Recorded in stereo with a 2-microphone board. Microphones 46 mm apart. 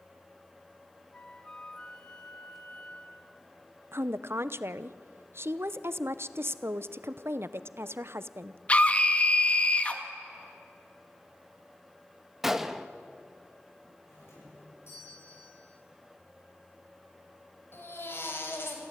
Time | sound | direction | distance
1.1 | a flute | 15° left (ahead or behind) | 1.3 m
3.9 | a woman speaking | 60° right (ahead or behind) | 0.8 m
8.7 | a scream | 30° left (ahead or behind) | 1.6 m
12.4 | a gunshot | 5° right (ahead or behind) | 1.0 m
14.1 | a doorbell | 65° left (ahead or behind) | 8.5 m
17.7 | a baby crying | 55° left (ahead or behind) | 3.5 m